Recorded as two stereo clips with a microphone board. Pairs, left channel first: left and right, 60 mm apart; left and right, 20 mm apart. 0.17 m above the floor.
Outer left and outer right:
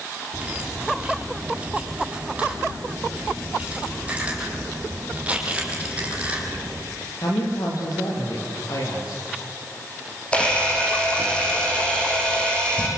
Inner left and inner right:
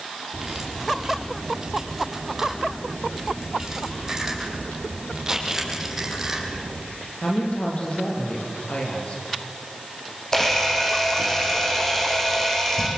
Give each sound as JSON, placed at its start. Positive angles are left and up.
{"t": 0.3, "sound": "cutlery clinking", "side_deg": -20, "distance_m": 4.5}
{"t": 7.2, "sound": "a woman speaking", "side_deg": 75, "distance_m": 6.0}
{"t": 10.3, "sound": "a camera shutter", "side_deg": 20, "distance_m": 7.5}